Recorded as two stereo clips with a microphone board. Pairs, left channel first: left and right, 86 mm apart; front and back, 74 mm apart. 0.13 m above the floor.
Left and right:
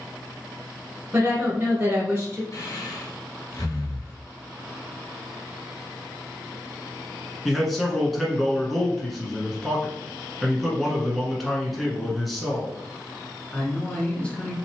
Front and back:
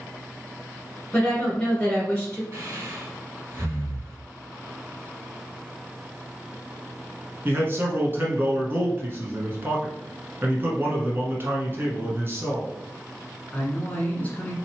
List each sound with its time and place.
1.1 s a woman speaking: 60° right, 1.4 m
2.5 s breathing: 130° left, 2.0 m
7.5 s a man speaking: straight behind, 1.2 m
13.5 s a man speaking: 35° left, 1.2 m